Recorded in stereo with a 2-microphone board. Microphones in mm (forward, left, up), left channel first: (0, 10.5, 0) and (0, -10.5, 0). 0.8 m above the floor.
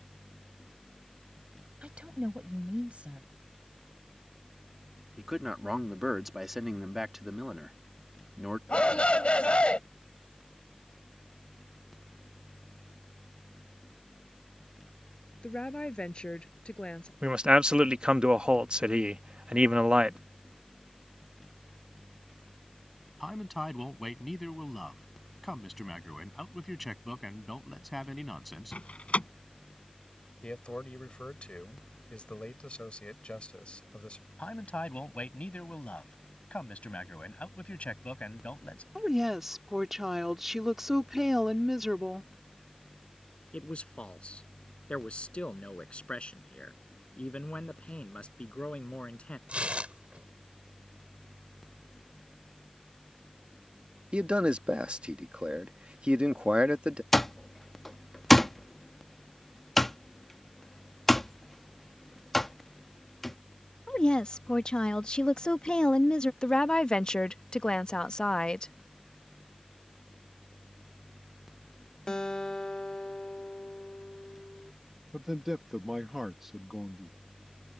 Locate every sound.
1.8 s a woman speaking: 70° right (ahead or behind)
5.2 s a man speaking: 5° right (ahead or behind)
8.7 s a shout: 60° left (ahead or behind)
15.4 s a woman speaking: 45° left (ahead or behind)
17.2 s a man speaking: 45° right (ahead or behind)
23.2 s a man speaking: 5° left (ahead or behind)
28.7 s a door slam: 65° left (ahead or behind)
30.4 s a man speaking: 55° left (ahead or behind)
34.4 s a man speaking: 80° left
39.0 s a woman speaking: 15° right (ahead or behind)
43.5 s a man speaking: 65° left (ahead or behind)
49.5 s tearing paper: 65° right (ahead or behind)
54.1 s a man speaking: 55° right (ahead or behind)
57.1 s an alarm clock: 5° left (ahead or behind)
63.9 s a woman speaking: 45° left (ahead or behind)
66.4 s a woman speaking: 45° left (ahead or behind)
72.1 s a guitar: 35° left (ahead or behind)
75.1 s a man speaking: 15° right (ahead or behind)